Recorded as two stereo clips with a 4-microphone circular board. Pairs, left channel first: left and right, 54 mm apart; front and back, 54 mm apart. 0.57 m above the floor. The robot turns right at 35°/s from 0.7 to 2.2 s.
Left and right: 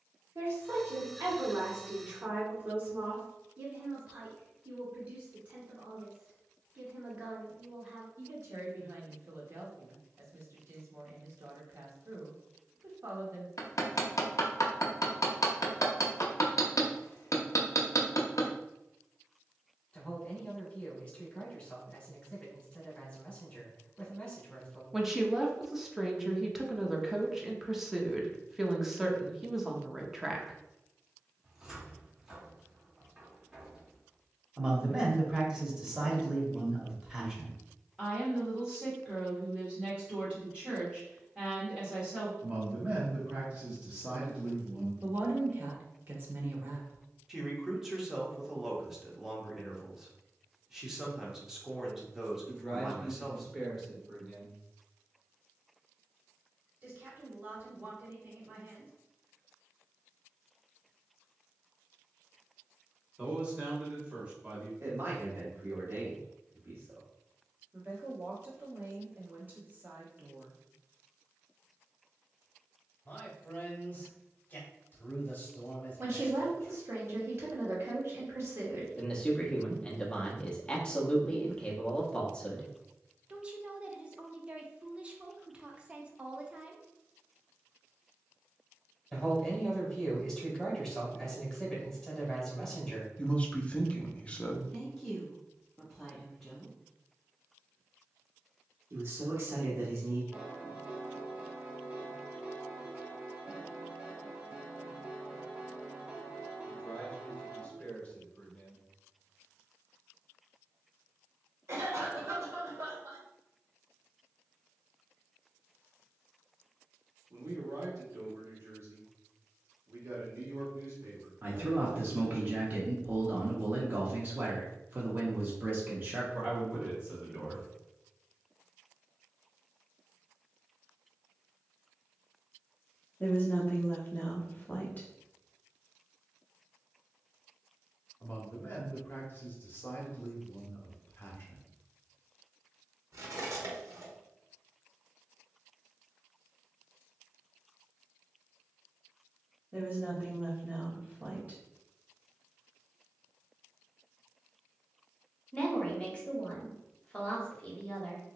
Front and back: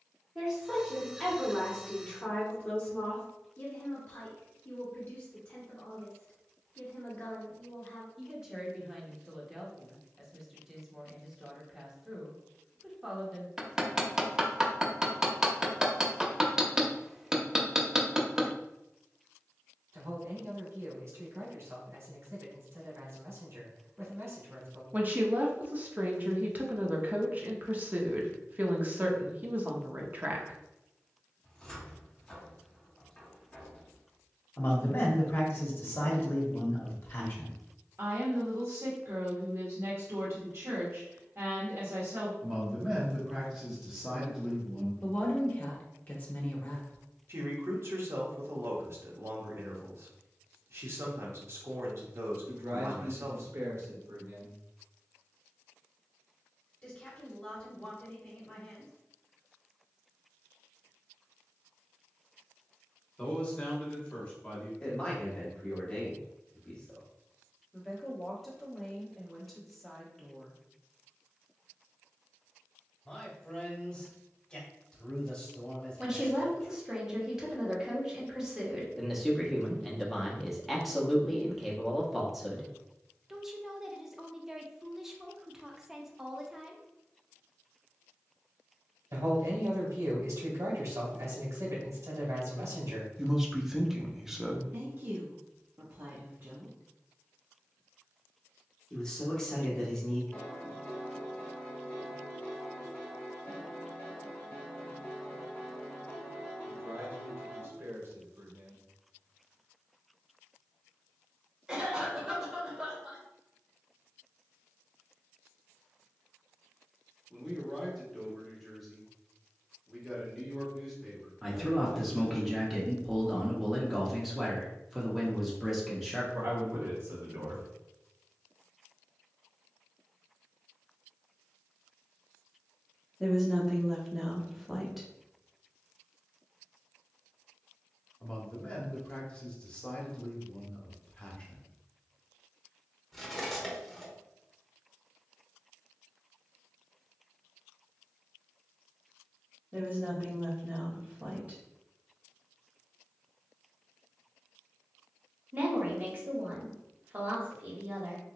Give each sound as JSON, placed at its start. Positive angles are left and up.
{"t": 0.3, "sound": "a woman speaking", "azimuth_deg": -100, "distance_m": 1.7}
{"t": 3.6, "sound": "a woman speaking", "azimuth_deg": -40, "distance_m": 1.5}
{"t": 8.2, "sound": "a woman speaking", "azimuth_deg": -100, "distance_m": 1.0}
{"t": 13.6, "sound": "hammering", "azimuth_deg": 100, "distance_m": 0.5}
{"t": 19.9, "sound": "a man speaking", "azimuth_deg": 160, "distance_m": 1.6}
{"t": 24.9, "sound": "a woman speaking", "azimuth_deg": -170, "distance_m": 0.7}
{"t": 31.4, "sound": "a cupboard door", "azimuth_deg": -35, "distance_m": 1.1}
{"t": 34.6, "sound": "a man speaking", "azimuth_deg": -20, "distance_m": 0.9}
{"t": 38.0, "sound": "a woman speaking", "azimuth_deg": -160, "distance_m": 1.3}
{"t": 42.4, "sound": "a man speaking", "azimuth_deg": -115, "distance_m": 1.0}
{"t": 45.0, "sound": "a woman speaking", "azimuth_deg": -50, "distance_m": 1.1}
{"t": 47.3, "sound": "a man speaking", "azimuth_deg": -170, "distance_m": 1.0}
{"t": 52.5, "sound": "a man speaking", "azimuth_deg": 180, "distance_m": 1.4}
{"t": 56.8, "sound": "a woman speaking", "azimuth_deg": -65, "distance_m": 1.7}
{"t": 63.2, "sound": "a man speaking", "azimuth_deg": -45, "distance_m": 1.2}
{"t": 64.8, "sound": "a man speaking", "azimuth_deg": -65, "distance_m": 1.2}
{"t": 67.7, "sound": "a woman speaking", "azimuth_deg": -85, "distance_m": 1.1}
{"t": 73.0, "sound": "a man speaking", "azimuth_deg": 65, "distance_m": 1.2}
{"t": 76.0, "sound": "a woman speaking", "azimuth_deg": -105, "distance_m": 1.3}
{"t": 79.0, "sound": "a man speaking", "azimuth_deg": 100, "distance_m": 0.8}
{"t": 83.3, "sound": "a woman speaking", "azimuth_deg": -110, "distance_m": 0.6}
{"t": 89.1, "sound": "a man speaking", "azimuth_deg": 175, "distance_m": 2.0}
{"t": 93.2, "sound": "a man speaking", "azimuth_deg": 110, "distance_m": 0.6}
{"t": 94.7, "sound": "a woman speaking", "azimuth_deg": 170, "distance_m": 0.7}
{"t": 98.9, "sound": "a man speaking", "azimuth_deg": -75, "distance_m": 1.2}
{"t": 100.3, "sound": "a piano", "azimuth_deg": -40, "distance_m": 1.2}
{"t": 106.7, "sound": "a man speaking", "azimuth_deg": 155, "distance_m": 1.2}
{"t": 111.7, "sound": "a cough", "azimuth_deg": -105, "distance_m": 1.6}
{"t": 117.3, "sound": "a man speaking", "azimuth_deg": -85, "distance_m": 1.2}
{"t": 121.4, "sound": "a man speaking", "azimuth_deg": -95, "distance_m": 0.8}
{"t": 126.3, "sound": "a man speaking", "azimuth_deg": -150, "distance_m": 1.6}
{"t": 133.2, "sound": "a woman speaking", "azimuth_deg": 100, "distance_m": 0.8}
{"t": 138.2, "sound": "a man speaking", "azimuth_deg": 60, "distance_m": 1.0}
{"t": 143.1, "sound": "cutlery clinking", "azimuth_deg": -85, "distance_m": 0.9}
{"t": 149.7, "sound": "a woman speaking", "azimuth_deg": -135, "distance_m": 1.6}
{"t": 155.5, "sound": "a woman speaking", "azimuth_deg": 145, "distance_m": 1.2}